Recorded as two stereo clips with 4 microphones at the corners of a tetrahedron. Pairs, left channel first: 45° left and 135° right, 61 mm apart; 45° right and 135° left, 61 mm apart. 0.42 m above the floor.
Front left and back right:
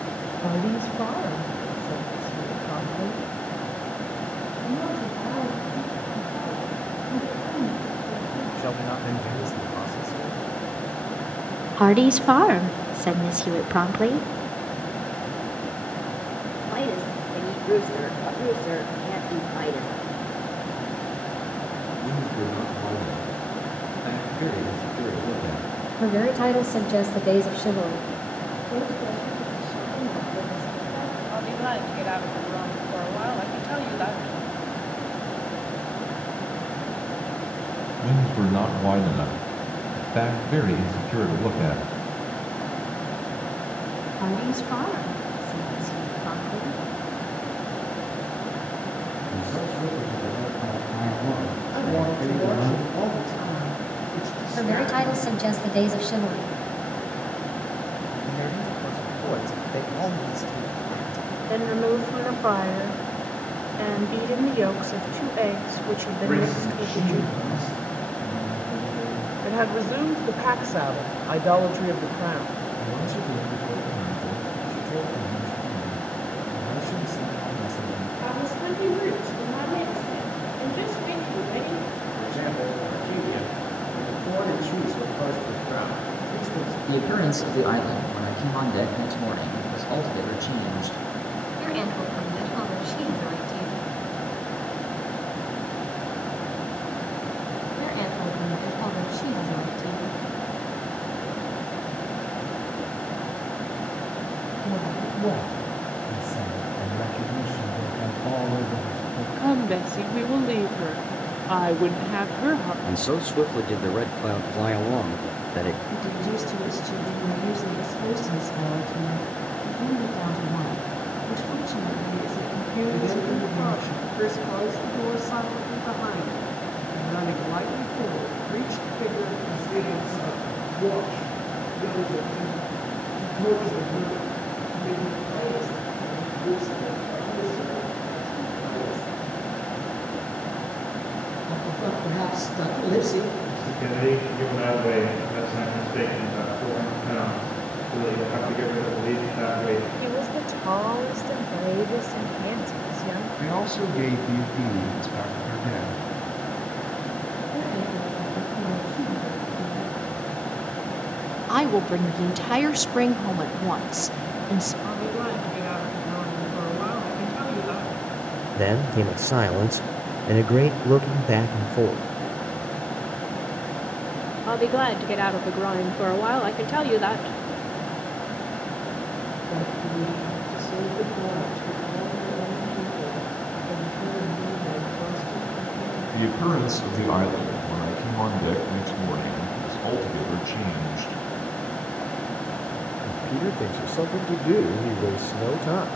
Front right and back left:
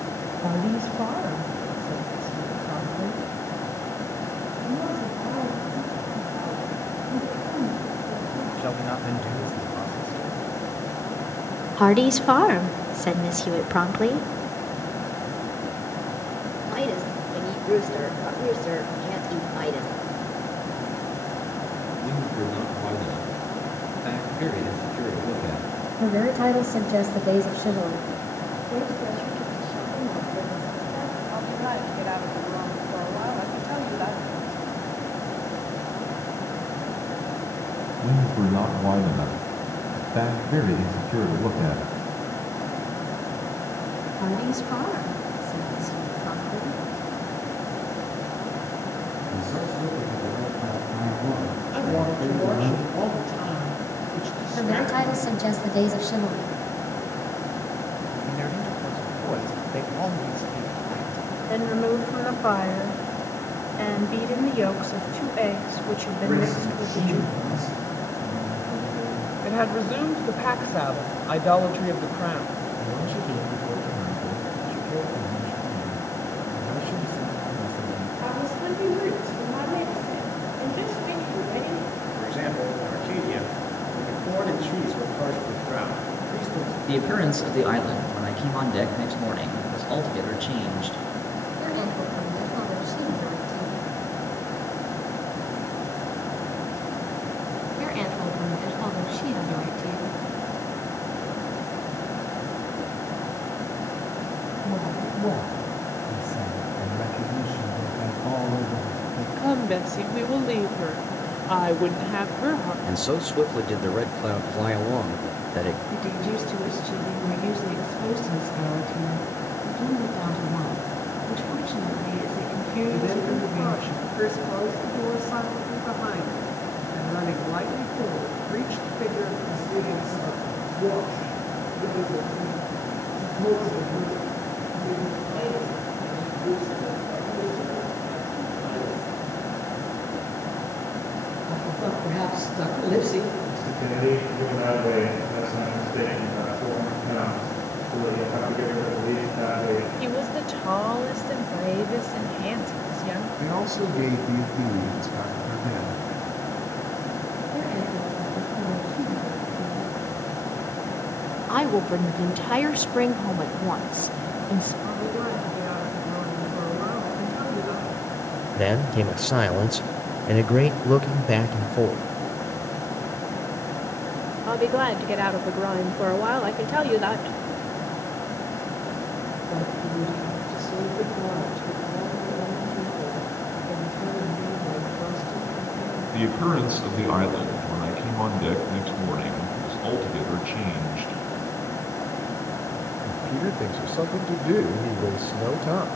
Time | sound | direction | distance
0.4 | a woman speaking | 95° left | 1.8 m
4.6 | a woman speaking | 110° left | 9 m
8.6 | a man speaking | 10° left | 2.0 m
11.8 | a woman speaking | 115° right | 1.1 m
16.7 | a woman speaking | 20° left | 1.4 m
22.0 | a man speaking | 15° left | 7 m
26.0 | a woman speaking | 110° left | 1.8 m
28.7 | a woman speaking | 45° left | 8 m
31.3 | a woman speaking | 150° left | 3 m
38.0 | a man speaking | 135° left | 2.5 m
44.2 | a woman speaking | 25° right | 5 m
49.3 | a man speaking | 105° left | 4.5 m
51.7 | a woman speaking | 40° left | 8.5 m
54.5 | a woman speaking | 30° right | 3.5 m
58.3 | a man speaking | 20° left | 1.9 m
61.5 | a woman speaking | 90° right | 1.8 m
66.2 | a man speaking | 115° left | 6.5 m
69.4 | a woman speaking | 105° right | 1.8 m
72.8 | a man speaking | 70° left | 5 m
78.2 | a woman speaking | 90° left | 7.5 m
82.2 | a man speaking | 50° left | 7.5 m
86.8 | a man speaking | 30° left | 4.5 m
91.6 | a woman speaking | 140° left | 4 m
97.8 | a woman speaking | 50° left | 4 m
104.6 | a man speaking | straight ahead | 2.5 m
109.4 | a woman speaking | 120° right | 0.8 m
112.8 | a man speaking | 70° left | 1.0 m
115.9 | a woman speaking | 25° left | 4.5 m
122.9 | a woman speaking | 5° left | 4 m
129.5 | a man speaking | 115° left | 7 m
135.2 | a woman speaking | 65° left | 9.5 m
141.5 | a man speaking | 65° left | 9 m
143.5 | a man speaking | 105° left | 9.5 m
150.0 | a woman speaking | 145° right | 1.5 m
153.4 | a man speaking | 115° left | 3 m
157.5 | a woman speaking | 75° left | 6.5 m
161.5 | a woman speaking | 50° right | 0.9 m
164.8 | a woman speaking | 145° left | 3.5 m
168.6 | a man speaking | 125° right | 1.0 m
174.5 | a woman speaking | 100° left | 1.0 m
179.5 | a woman speaking | straight ahead | 9.5 m
186.1 | a man speaking | 70° left | 4 m
193.0 | a man speaking | 85° left | 1.1 m